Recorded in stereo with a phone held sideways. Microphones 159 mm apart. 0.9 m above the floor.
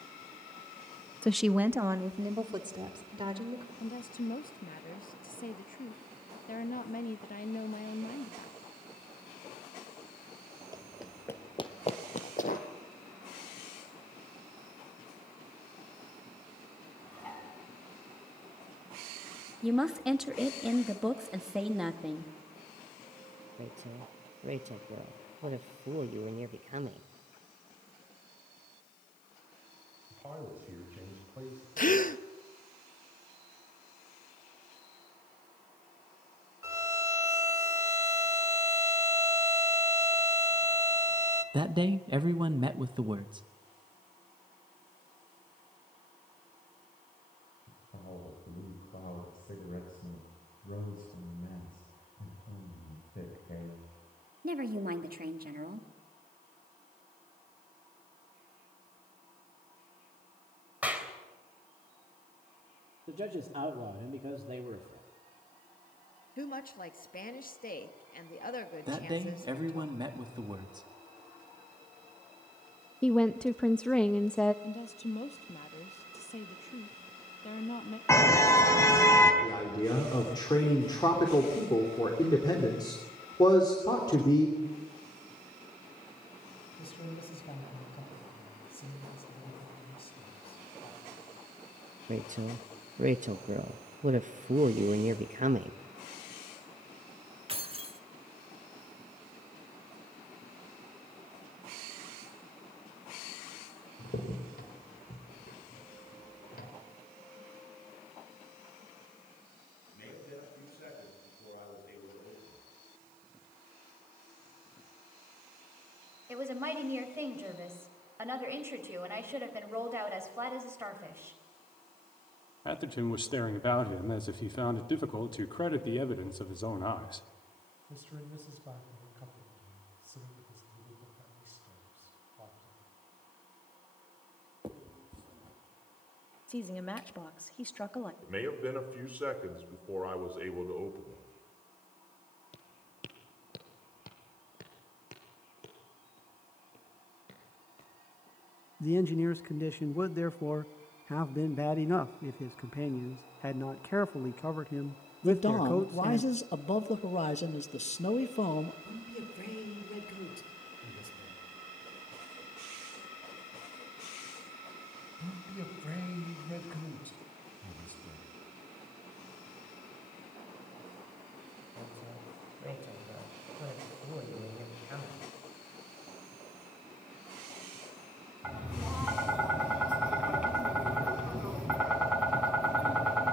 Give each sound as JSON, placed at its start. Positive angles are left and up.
{"t": 1.2, "sound": "a woman speaking", "side_deg": 10, "distance_m": 0.6}
{"t": 3.8, "sound": "a woman speaking", "side_deg": 60, "distance_m": 0.8}
{"t": 10.7, "sound": "running footsteps", "side_deg": -25, "distance_m": 1.1}
{"t": 17.0, "sound": "dishes clattering", "side_deg": 10, "distance_m": 6.0}
{"t": 19.6, "sound": "a woman speaking", "side_deg": -5, "distance_m": 1.1}
{"t": 23.6, "sound": "a woman speaking", "side_deg": -45, "distance_m": 0.6}
{"t": 30.1, "sound": "a man speaking", "side_deg": -10, "distance_m": 4.0}
{"t": 31.8, "sound": "a gasp", "side_deg": 55, "distance_m": 0.7}
{"t": 36.6, "sound": "a violin", "side_deg": -20, "distance_m": 1.6}
{"t": 41.5, "sound": "a man speaking", "side_deg": -30, "distance_m": 0.8}
{"t": 47.7, "sound": "a man speaking", "side_deg": 60, "distance_m": 4.0}
{"t": 54.4, "sound": "a woman speaking", "side_deg": -65, "distance_m": 1.8}
{"t": 60.8, "sound": "a clap", "side_deg": -10, "distance_m": 3.5}
{"t": 63.1, "sound": "a man speaking", "side_deg": -45, "distance_m": 1.8}
{"t": 66.4, "sound": "a woman speaking", "side_deg": 60, "distance_m": 1.5}
{"t": 68.9, "sound": "a man speaking", "side_deg": -25, "distance_m": 2.0}
{"t": 73.0, "sound": "a woman speaking", "side_deg": 5, "distance_m": 0.6}
{"t": 74.6, "sound": "a woman speaking", "side_deg": 40, "distance_m": 1.1}
{"t": 78.1, "sound": "a car horn", "side_deg": 20, "distance_m": 3.5}
{"t": 79.4, "sound": "a man speaking", "side_deg": 25, "distance_m": 3.0}
{"t": 86.8, "sound": "a man speaking", "side_deg": 35, "distance_m": 5.0}
{"t": 92.1, "sound": "a woman speaking", "side_deg": -50, "distance_m": 0.7}
{"t": 97.5, "sound": "keys jangling", "side_deg": -35, "distance_m": 1.4}
{"t": 104.0, "sound": "a crack", "side_deg": 75, "distance_m": 4.0}
{"t": 109.9, "sound": "a man speaking", "side_deg": 75, "distance_m": 9.0}
{"t": 116.3, "sound": "a woman speaking", "side_deg": -15, "distance_m": 4.0}
{"t": 122.7, "sound": "a man speaking", "side_deg": 30, "distance_m": 1.7}
{"t": 127.9, "sound": "a man speaking", "side_deg": -10, "distance_m": 5.0}
{"t": 134.6, "sound": "a finger snap", "side_deg": -30, "distance_m": 1.4}
{"t": 136.5, "sound": "a woman speaking", "side_deg": 10, "distance_m": 1.4}
{"t": 138.2, "sound": "a man speaking", "side_deg": -10, "distance_m": 3.0}
{"t": 142.5, "sound": "footsteps", "side_deg": 45, "distance_m": 1.8}
{"t": 148.8, "sound": "a man speaking", "side_deg": 15, "distance_m": 0.6}
{"t": 155.2, "sound": "a man speaking", "side_deg": 45, "distance_m": 1.1}
{"t": 158.8, "sound": "a man speaking", "side_deg": 65, "distance_m": 2.5}
{"t": 165.2, "sound": "a man speaking", "side_deg": 10, "distance_m": 4.0}
{"t": 171.8, "sound": "a woman speaking", "side_deg": -10, "distance_m": 5.0}
{"t": 178.4, "sound": "tapping", "side_deg": -10, "distance_m": 4.5}